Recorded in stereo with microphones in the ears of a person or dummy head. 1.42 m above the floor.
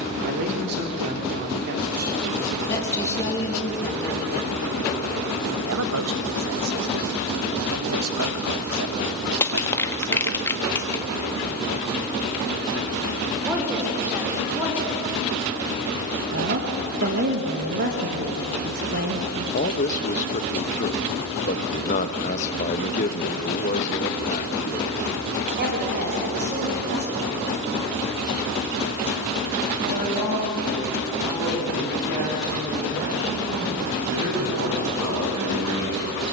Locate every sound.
0.2 s a man speaking: 45° right (ahead or behind), 3 m
2.7 s a woman speaking: 15° left (ahead or behind), 3 m
5.6 s a man speaking: 65° right (ahead or behind), 1.2 m
9.4 s crushing: 15° left (ahead or behind), 1.3 m
13.4 s a woman speaking: 5° right (ahead or behind), 4.5 m
16.3 s a woman speaking: 45° right (ahead or behind), 1.9 m
19.5 s a man speaking: 40° left (ahead or behind), 1.2 m
25.6 s a woman speaking: 45° right (ahead or behind), 5 m
29.8 s a woman speaking: 40° right (ahead or behind), 8.5 m
34.1 s a man speaking: 90° right, 10 m